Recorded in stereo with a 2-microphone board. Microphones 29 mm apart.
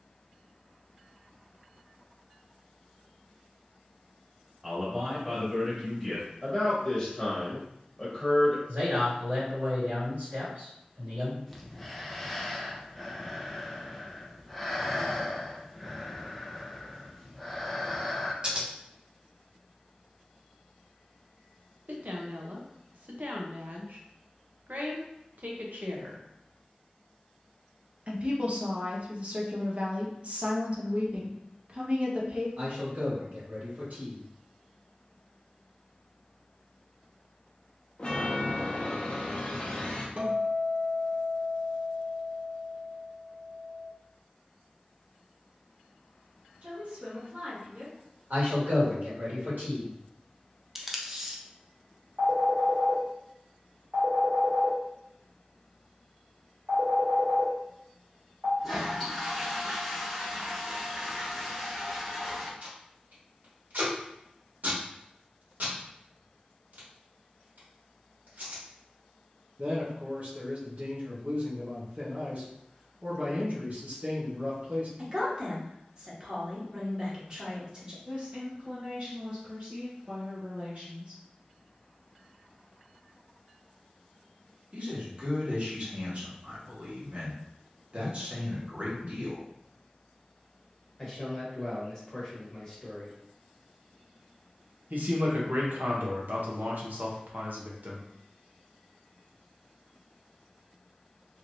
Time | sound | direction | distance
4.6 | a man speaking | 20° right (ahead or behind) | 1.5 m
6.4 | a man speaking | 15° left (ahead or behind) | 1.1 m
8.7 | a man speaking | 85° right | 2.0 m
11.5 | breathing | centre (ahead or behind) | 0.5 m
18.4 | scissors | 35° right (ahead or behind) | 0.8 m
21.9 | a woman speaking | 85° right | 0.9 m
28.1 | a woman speaking | 45° right (ahead or behind) | 0.8 m
32.6 | a man speaking | 65° right (ahead or behind) | 1.6 m
38.0 | a chime | 35° left (ahead or behind) | 0.8 m
40.2 | a guitar | 50° right (ahead or behind) | 0.8 m
46.6 | a woman speaking | 45° right (ahead or behind) | 1.4 m
48.3 | a man speaking | 85° right | 1.9 m
50.8 | tape being pulled | 10° right (ahead or behind) | 0.5 m
52.2 | a phone ringing | 90° right | 1.8 m
58.6 | a toilet flushing | 5° right (ahead or behind) | 1.3 m
62.6 | tape being pulled | 70° right (ahead or behind) | 1.7 m
69.6 | a man speaking | 50° right (ahead or behind) | 0.9 m
75.0 | a woman speaking | 30° right (ahead or behind) | 1.2 m
78.0 | a woman speaking | 50° right (ahead or behind) | 0.9 m
84.7 | a man speaking | 45° right (ahead or behind) | 1.4 m
91.0 | a man speaking | 25° left (ahead or behind) | 1.1 m
94.9 | a man speaking | 85° right | 0.8 m